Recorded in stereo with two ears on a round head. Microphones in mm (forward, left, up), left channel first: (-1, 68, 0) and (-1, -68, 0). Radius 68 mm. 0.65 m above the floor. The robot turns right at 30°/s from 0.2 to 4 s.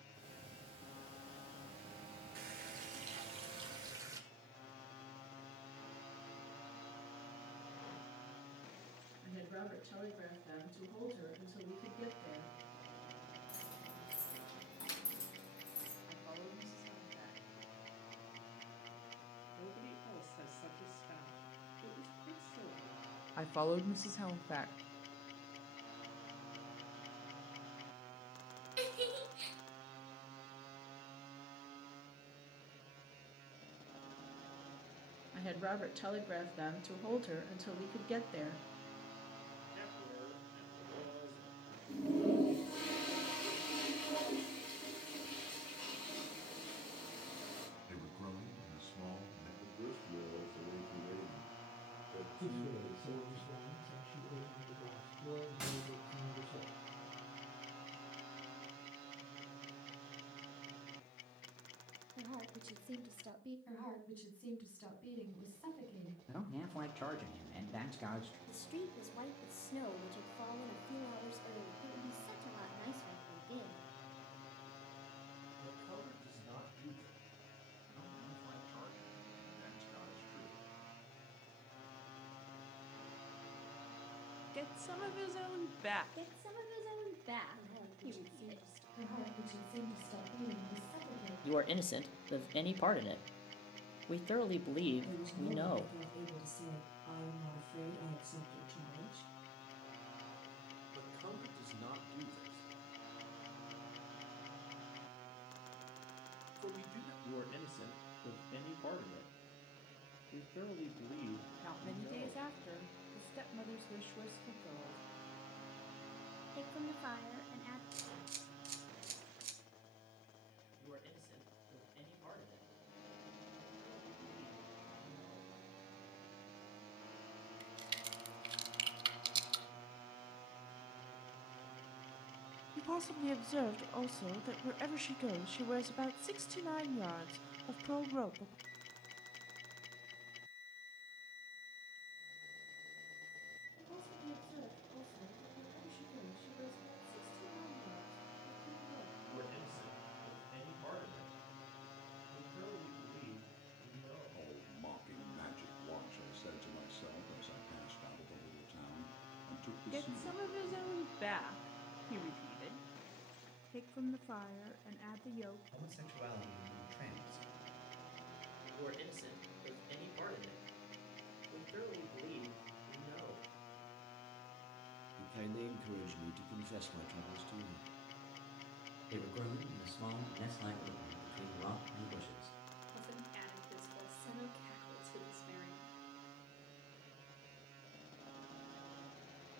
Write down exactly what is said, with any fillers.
I had Robert telegraph them to hold her until we could get there. I followed Missus Hunt back. Nobody else has such a staff. It was Quicksilver. I followed Missus Helm back. I had Robert telegraph them to hold her until we could get there. They were growing in a small metal. This was the way to rain. This way, so it was lines and she opened the glass door and moved it to the side. Her heart, which had seemed to stop beating, her heart, which had seemed to stop beating, was suffocating. I don't half like charging him, and that's God's. The street was white with snow, which had fallen a few hours early. It would be such a lot nicer if we did. The color does not do that. I don't half like charging him, and that's God's truth. Get some of his own back. Get some of his own back. He would see it. Her heart, which had seemed to stop beating, was suffocating. You are innocent of any part in it. We thoroughly believe we know. I was able to say, I am not afraid, I accept your challenge. But color does not do this. For we do not. You are innocent of any part of it. We thoroughly believe. Not many days after, the stepmother's wish was fulfilled. Take from the fire and add. You are innocent of any part of it. You possibly observed also that wherever she goes, she wears about six to nine yards of pearl rope. You possibly observed also that wherever she goes, she wears about six to nine yards of pearl rope. You are innocent of any part of it. We thoroughly believe we know. Oh, mocking magic watch, I said to myself as I passed out of the little town and took the Get some of his own back. He repeated. Take from the fire and add the yolk. Homosexuality and trans. You are innocent of any part of it. We thoroughly believe we know. He kindly encouraged me to confess my troubles to him. They were grown in a small nest-like opening between rock and bushes. Often added this falsetto cackle to this merriment.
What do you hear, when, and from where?
2.4 s a running tap: 75° right, 1.6 m; by 4.2 s 25° right, 1.6 m
9.2 s a woman speaking: 10° left (ahead or behind), 7.5 m
13.5 s keys jangling: 25° left (ahead or behind), 8 m
16.1 s a woman speaking: 20° right (ahead or behind), 1.5 m
19.6 s a woman speaking: 55° left (ahead or behind), 1.3 m
23.4 s a woman speaking: 15° left (ahead or behind), 0.5 m
28.8 s a giggle: 55° right (ahead or behind), 3 m
35.3 s a woman speaking: 5° right (ahead or behind), 1.1 m
39.7 s a man speaking: 65° right (ahead or behind), 2.5 m
41.9 s a toilet flushing: 10° left (ahead or behind), 5.5 m
47.9 s a man speaking: 10° right (ahead or behind), 5.5 m
49.6 s a man speaking: 35° right (ahead or behind), 1.9 m
52.4 s a man speaking: 5° left (ahead or behind), 4.5 m
55.6 s a gunshot: 5° right (ahead or behind), 3.5 m
62.2 s a woman speaking: 35° right (ahead or behind), 1.4 m
63.7 s a woman speaking: 10° left (ahead or behind), 4.5 m
66.3 s a man speaking: 5° left (ahead or behind), 1.0 m
68.5 s a woman speaking: 40° left (ahead or behind), 1.4 m
71.8 s a woman speaking: 25° right (ahead or behind), 1.2 m
75.6 s a man speaking: 15° right (ahead or behind), 5 m
77.9 s a man speaking: 5° right (ahead or behind), 5 m
84.5 s a woman speaking: centre (ahead or behind), 0.5 m
86.2 s a woman speaking: 25° right (ahead or behind), 0.9 m
87.6 s a woman speaking: 45° right (ahead or behind), 1.6 m
89.0 s a woman speaking: 15° left (ahead or behind), 4 m
91.4 s a man speaking: 35° left (ahead or behind), 0.7 m
95.0 s a woman speaking: 30° left (ahead or behind), 6.5 m
101.0 s a man speaking: 40° right (ahead or behind), 1.5 m
107.2 s a man speaking: 50° left (ahead or behind), 0.8 m
111.6 s a woman speaking: 10° left (ahead or behind), 1.3 m
116.5 s a woman speaking: 10° right (ahead or behind), 1.0 m
117.9 s a camera shutter: 65° right (ahead or behind), 1.9 m
120.8 s a man speaking: centre (ahead or behind), 5.5 m
127.6 s a crack: 30° right (ahead or behind), 0.7 m
132.8 s a woman speaking: 5° left (ahead or behind), 0.5 m
138.7 s a flute: 15° left (ahead or behind), 3 m
143.8 s a woman speaking: 30° left (ahead or behind), 7 m
149.2 s a man speaking: 10° right (ahead or behind), 5 m
154.3 s a man speaking: 45° left (ahead or behind), 1.1 m
159.9 s a woman speaking: 5° left (ahead or behind), 0.7 m
163.7 s a woman speaking: 15° left (ahead or behind), 0.6 m
165.7 s a man speaking: 60° right (ahead or behind), 3 m
168.7 s a man speaking: 60° right (ahead or behind), 2.5 m
175.2 s a man speaking: 40° right (ahead or behind), 1.3 m
179.1 s a man speaking: 35° left (ahead or behind), 2 m
182.9 s a woman speaking: 55° right (ahead or behind), 2 m